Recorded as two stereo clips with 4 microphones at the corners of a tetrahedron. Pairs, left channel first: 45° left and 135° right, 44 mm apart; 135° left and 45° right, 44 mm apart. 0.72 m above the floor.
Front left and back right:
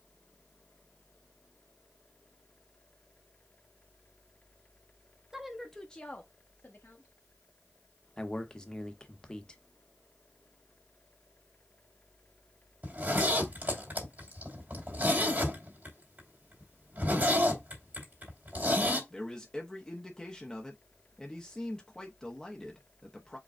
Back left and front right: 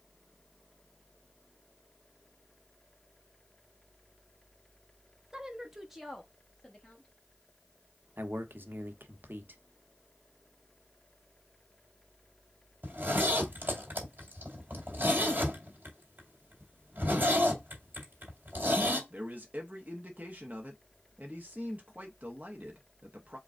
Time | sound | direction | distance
5.3 | a woman speaking | 80° right | 0.8 m
8.2 | a man speaking | 25° right | 1.0 m
12.8 | a zipper | 85° right | 2.5 m
19.1 | a man speaking | 30° right | 0.8 m